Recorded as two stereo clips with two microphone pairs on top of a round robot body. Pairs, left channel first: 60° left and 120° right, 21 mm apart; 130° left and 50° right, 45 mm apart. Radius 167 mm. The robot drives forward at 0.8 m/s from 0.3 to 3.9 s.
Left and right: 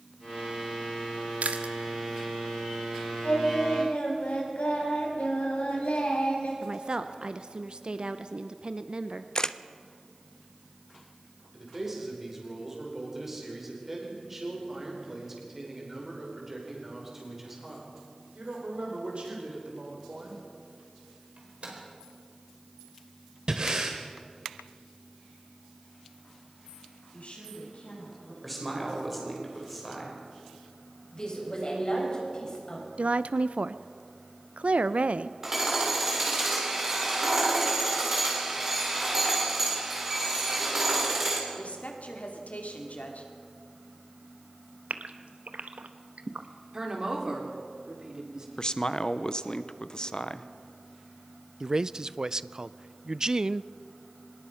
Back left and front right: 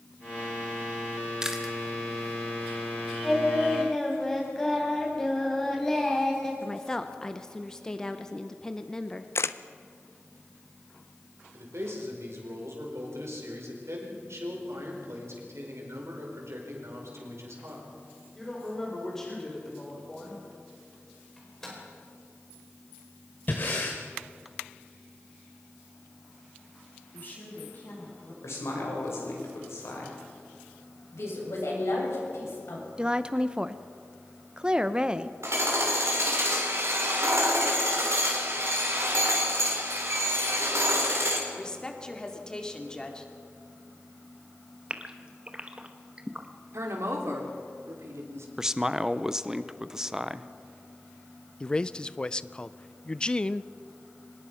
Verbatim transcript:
For myself, I'd have sooner stayed out as an independent member. The bases of these rolls were bolted a series of heavy, chilled iron plates containing a number of projecting knobs two inches high. You don't remember what you did at the moment, Klein? You surely cannot look. Her smile was linked with a sigh. This was a large piece of... July twenty-fourth. Claire Ray. Respect your hesitation, Judge. Turn him over, repeated Mister Her smile was linked with a sigh. He raised his voice and called, Eugene!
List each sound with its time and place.
1.4 s chewing: 130° right, 1.1 m; by 1.7 s 140° right, 1.3 m
3.2 s singing: 40° left, 3.5 m; by 6.5 s 45° left, 3.5 m
6.6 s a woman speaking: 155° right, 0.9 m
9.3 s a camera shutter: 120° left, 0.7 m
11.5 s a man speaking: 45° right, 5 m
18.4 s a woman speaking: 155° right, 4 m
21.4 s a microwave: 150° right, 4.5 m
23.5 s breathing: straight behind, 1.0 m
27.1 s a woman speaking: 80° left, 7.5 m
28.4 s a man speaking: 145° left, 4 m
31.1 s a woman speaking: 115° left, 7.5 m
33.0 s a woman speaking: 120° right, 0.6 m
35.4 s hammering: 45° right, 3.5 m
41.5 s a woman speaking: 55° left, 2.5 m
44.9 s a gasp: 120° right, 1.0 m
46.7 s a woman speaking: 60° right, 3 m
48.6 s a man speaking: 15° left, 1.1 m
51.6 s a man speaking: 165° right, 0.6 m